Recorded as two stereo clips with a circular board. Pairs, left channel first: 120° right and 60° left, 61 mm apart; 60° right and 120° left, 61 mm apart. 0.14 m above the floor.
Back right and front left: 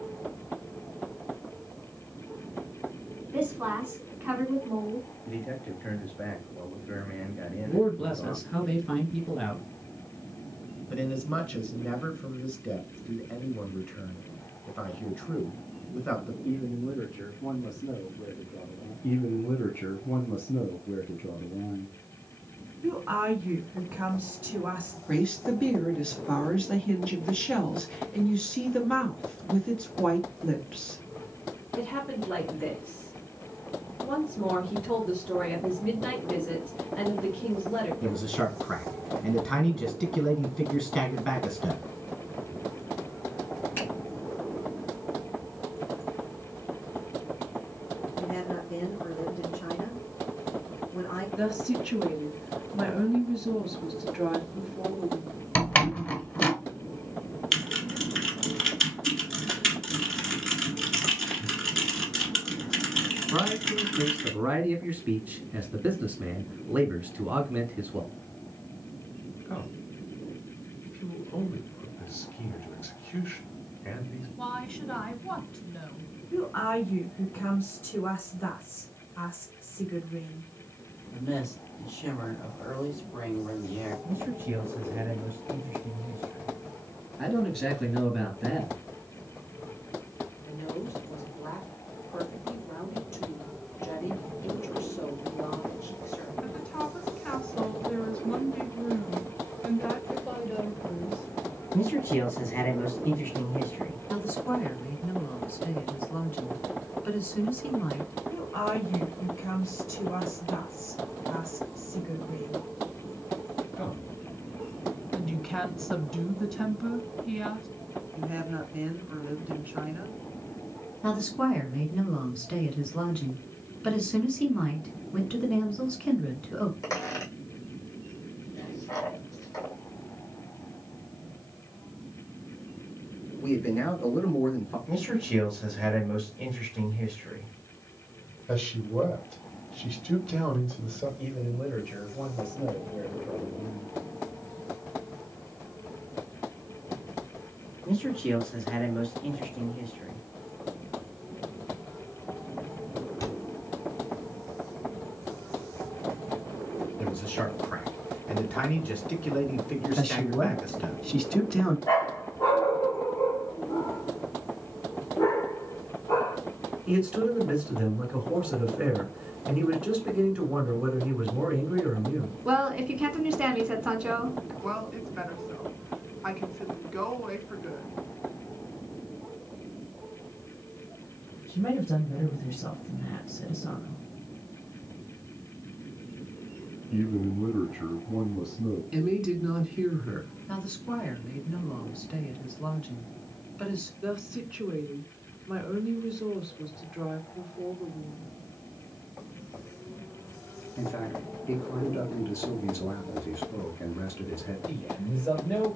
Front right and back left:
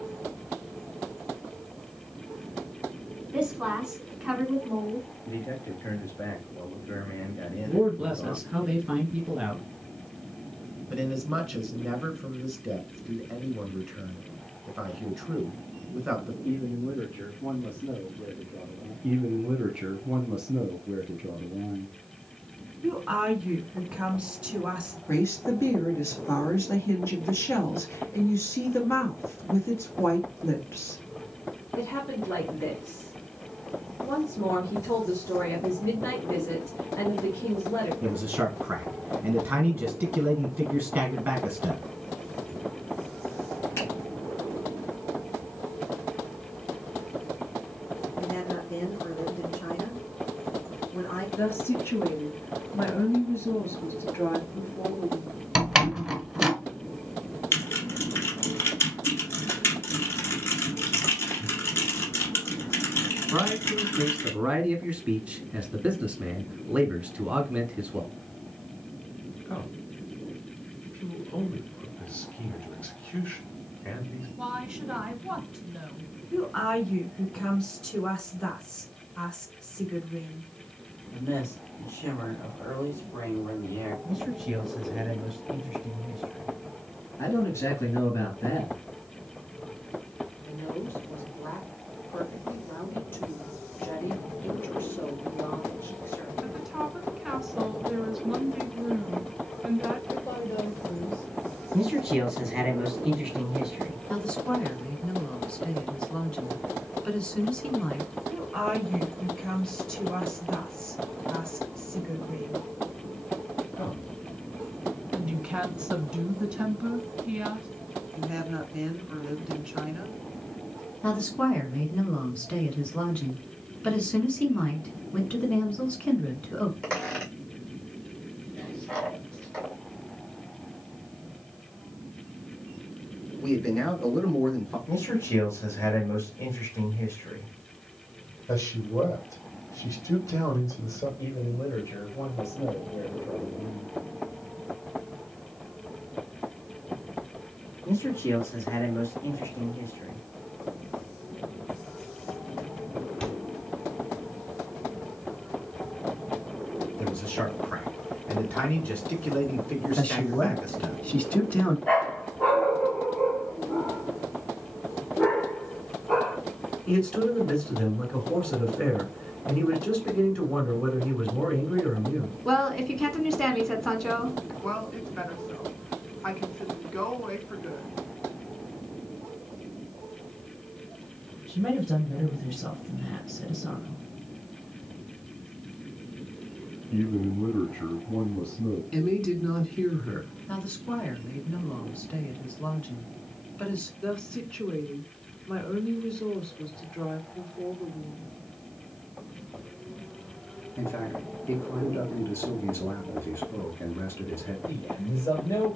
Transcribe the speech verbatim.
This flask, covered with mold. The detective turned his back while the third man got in. Lord bless us, how they find people out. But inasmuch as never from this depth did anyone return, if I hear true, without the... Even in literature, one must know where to draw the line. Even in literature, one must know where to draw the line. Who are you who comes to us? Trace the beard as far as the hinge of the shells, and you see the mouth with its white lips. It happened like this. Once more he told the story of his midnight visit and of the king's letter. There was a sharp crack, and a tiny gesticulating figure staggered back a step. You have not been or lived in China? When I... Thus situated, my only resource was to drive before the wind. Try to increase the variety of your speech as the businessman labors to augment his wealth. Come, if you will only put this scheme into execution, and these... Why should I want to know? Who are you who comes to us thus? Asked Sigurd Ring. The mist and shimmer of early spring were in the air. Mister Shields has had a most interesting history. I don't exactly know about that. My nose was black, perfectly rounded tubes, jutting an inch or so beyond the cheek surface. At the top of the castle there is one big room, and that if I die first. Mister Shields has had a most interesting history. Now the squire made no long stay at his lodging, but as soon as he might... Who are you who comes to us thus? Asked Sigurd Ring. Oh. And you can't subdue the temper? He asked. You have not been or lived in China? Now the squire made no long stay at his lodging, but as soon as he might, went to the damsel's kindred to open. We have been out a little more than five. Mister Shields has had a most interesting history. As she wept, she stooped down into the sun. Even in literature, one must know where to draw the line. Mister Shields has had a most interesting history. There was a sharp crack, and a tiny gesticulating figure staggered back a step. She stooped down. He had stood in the midst of them like a horse at a fair, and he was just beginning to wonder whether he was more angry or amused. Well, if you can't understand me, said Sancho. Well, it's better so. I can simply go away for good. She might have done better with herself than that, said Asano. Even in literature, one must know. Emmy did not hear her. Now the squire made no long stay at his lodging, but as thus situated, my only resource was to drive before the wind. In fact, he climbed up into Sylvia's lap as he spoke and rested his head. The end is of no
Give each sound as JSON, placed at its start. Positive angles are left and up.
{"t": 3.3, "sound": "a woman speaking", "azimuth_deg": 65, "distance_m": 1.4}
{"t": 5.2, "sound": "a man speaking", "azimuth_deg": -65, "distance_m": 2.0}
{"t": 7.7, "sound": "a man speaking", "azimuth_deg": 170, "distance_m": 1.6}
{"t": 10.9, "sound": "a man speaking", "azimuth_deg": -155, "distance_m": 1.4}
{"t": 16.4, "sound": "a man speaking", "azimuth_deg": -105, "distance_m": 3.0}
{"t": 19.0, "sound": "a man speaking", "azimuth_deg": -160, "distance_m": 1.8}
{"t": 22.8, "sound": "a woman speaking", "azimuth_deg": 70, "distance_m": 1.1}
{"t": 25.1, "sound": "a woman speaking", "azimuth_deg": -55, "distance_m": 1.5}
{"t": 31.8, "sound": "a woman speaking", "azimuth_deg": -60, "distance_m": 2.5}
{"t": 38.0, "sound": "a man speaking", "azimuth_deg": 180, "distance_m": 1.3}
{"t": 43.8, "sound": "a finger snap", "azimuth_deg": -85, "distance_m": 1.9}
{"t": 48.2, "sound": "a woman speaking", "azimuth_deg": -100, "distance_m": 1.9}
{"t": 51.4, "sound": "a woman speaking", "azimuth_deg": -25, "distance_m": 1.8}
{"t": 55.5, "sound": "a door slam", "azimuth_deg": -165, "distance_m": 1.1}
{"t": 57.5, "sound": "typing on a keyboard", "azimuth_deg": -40, "distance_m": 1.4}
{"t": 63.3, "sound": "a man speaking", "azimuth_deg": 80, "distance_m": 1.2}
{"t": 69.5, "sound": "a man speaking", "azimuth_deg": -105, "distance_m": 2.0}
{"t": 74.4, "sound": "a woman speaking", "azimuth_deg": -175, "distance_m": 1.3}
{"t": 76.3, "sound": "a woman speaking", "azimuth_deg": -125, "distance_m": 1.7}
{"t": 81.1, "sound": "a man speaking", "azimuth_deg": -95, "distance_m": 3.5}
{"t": 84.0, "sound": "a man speaking", "azimuth_deg": 35, "distance_m": 1.6}
{"t": 87.2, "sound": "a man speaking", "azimuth_deg": -40, "distance_m": 3.0}
{"t": 90.4, "sound": "a woman speaking", "azimuth_deg": -100, "distance_m": 2.0}
{"t": 96.4, "sound": "a woman speaking", "azimuth_deg": -165, "distance_m": 1.1}
{"t": 100.1, "sound": "a woman speaking", "azimuth_deg": -50, "distance_m": 3.0}
{"t": 101.7, "sound": "a man speaking", "azimuth_deg": -155, "distance_m": 2.5}
{"t": 104.1, "sound": "a woman speaking", "azimuth_deg": -115, "distance_m": 1.2}
{"t": 108.3, "sound": "a woman speaking", "azimuth_deg": -135, "distance_m": 2.5}
{"t": 113.7, "sound": "a man speaking", "azimuth_deg": -30, "distance_m": 2.5}
{"t": 115.1, "sound": "a woman speaking", "azimuth_deg": 165, "distance_m": 1.1}
{"t": 118.1, "sound": "a woman speaking", "azimuth_deg": 55, "distance_m": 1.2}
{"t": 121.0, "sound": "a woman speaking", "azimuth_deg": -75, "distance_m": 1.3}
{"t": 126.8, "sound": "a squeak", "azimuth_deg": -130, "distance_m": 2.5}
{"t": 133.4, "sound": "a man speaking", "azimuth_deg": -130, "distance_m": 1.3}
{"t": 134.9, "sound": "a man speaking", "azimuth_deg": -45, "distance_m": 2.5}
{"t": 138.5, "sound": "a man speaking", "azimuth_deg": -45, "distance_m": 3.0}
{"t": 141.2, "sound": "a man speaking", "azimuth_deg": -50, "distance_m": 3.0}
{"t": 147.8, "sound": "a man speaking", "azimuth_deg": -50, "distance_m": 1.6}
{"t": 153.2, "sound": "a thud", "azimuth_deg": -135, "distance_m": 1.2}
{"t": 157.0, "sound": "a man speaking", "azimuth_deg": -90, "distance_m": 1.6}
{"t": 160.0, "sound": "a man speaking", "azimuth_deg": -55, "distance_m": 1.1}
{"t": 161.9, "sound": "a dog barking", "azimuth_deg": -125, "distance_m": 1.2}
{"t": 166.9, "sound": "a man speaking", "azimuth_deg": 0, "distance_m": 1.6}
{"t": 172.4, "sound": "a woman speaking", "azimuth_deg": 15, "distance_m": 1.1}
{"t": 174.6, "sound": "a woman speaking", "azimuth_deg": -20, "distance_m": 1.1}
{"t": 181.5, "sound": "a man speaking", "azimuth_deg": -140, "distance_m": 2.5}
{"t": 186.9, "sound": "a man speaking", "azimuth_deg": -10, "distance_m": 1.8}
{"t": 188.9, "sound": "a woman speaking", "azimuth_deg": 0, "distance_m": 1.1}
{"t": 190.5, "sound": "a woman speaking", "azimuth_deg": -80, "distance_m": 1.3}
{"t": 194.0, "sound": "a woman speaking", "azimuth_deg": 0, "distance_m": 1.2}
{"t": 200.8, "sound": "a man speaking", "azimuth_deg": -95, "distance_m": 2.5}
{"t": 204.7, "sound": "a man speaking", "azimuth_deg": -55, "distance_m": 3.0}